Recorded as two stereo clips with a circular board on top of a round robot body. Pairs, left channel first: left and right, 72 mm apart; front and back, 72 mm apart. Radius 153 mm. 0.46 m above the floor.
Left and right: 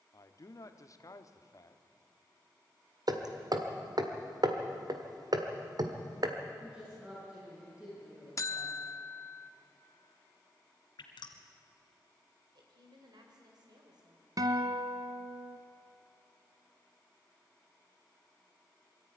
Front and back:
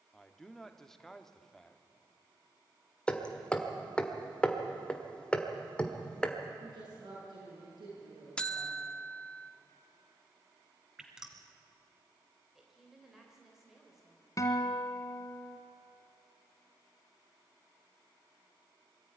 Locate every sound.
0.1 s a man speaking: 80° left, 1.4 m
3.1 s hammering: 75° right, 1.8 m
6.6 s a woman speaking: 165° right, 7 m
8.4 s a buzzer: 70° left, 1.3 m
11.0 s dripping: 100° left, 1.8 m
12.6 s a woman speaking: 95° right, 3 m
14.4 s a guitar: 50° right, 1.1 m